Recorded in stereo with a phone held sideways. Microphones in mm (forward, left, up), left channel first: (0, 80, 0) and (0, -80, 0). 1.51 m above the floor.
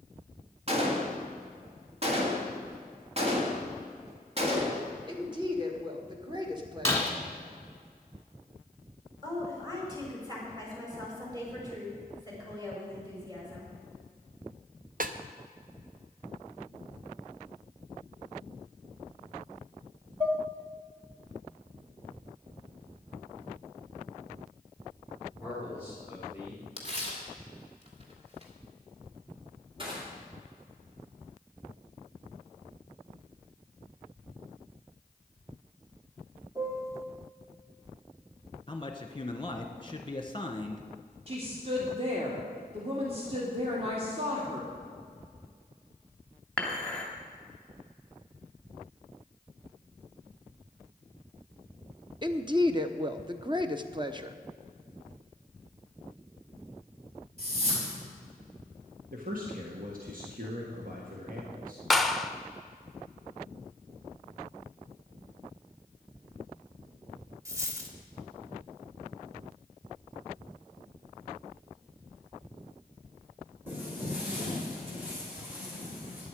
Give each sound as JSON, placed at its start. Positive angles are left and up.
{"t": 0.7, "sound": "a gunshot", "side_deg": -40, "distance_m": 2.0}
{"t": 5.1, "sound": "a woman speaking", "side_deg": -30, "distance_m": 2.0}
{"t": 6.8, "sound": "breaking glass", "side_deg": 15, "distance_m": 2.0}
{"t": 9.2, "sound": "a woman speaking", "side_deg": -25, "distance_m": 5.5}
{"t": 15.0, "sound": "a snare drum", "side_deg": -60, "distance_m": 0.7}
{"t": 20.2, "sound": "dishes clattering", "side_deg": -5, "distance_m": 1.4}
{"t": 25.4, "sound": "a man speaking", "side_deg": -20, "distance_m": 6.0}
{"t": 26.8, "sound": "tearing paper", "side_deg": -40, "distance_m": 2.5}
{"t": 29.8, "sound": "crushing", "side_deg": -35, "distance_m": 4.0}
{"t": 36.5, "sound": "a piano", "side_deg": -20, "distance_m": 1.2}
{"t": 38.7, "sound": "a man speaking", "side_deg": 30, "distance_m": 1.4}
{"t": 41.3, "sound": "a woman speaking", "side_deg": -35, "distance_m": 2.5}
{"t": 46.6, "sound": "dishes clattering", "side_deg": 5, "distance_m": 2.5}
{"t": 52.2, "sound": "a woman speaking", "side_deg": -30, "distance_m": 0.9}
{"t": 57.4, "sound": "a whoosh", "side_deg": -45, "distance_m": 5.5}
{"t": 59.1, "sound": "a man speaking", "side_deg": -60, "distance_m": 1.7}
{"t": 61.9, "sound": "a clap", "side_deg": 0, "distance_m": 0.7}
{"t": 67.5, "sound": "a dropped coin", "side_deg": -20, "distance_m": 1.2}
{"t": 73.7, "sound": "footsteps", "side_deg": -15, "distance_m": 5.5}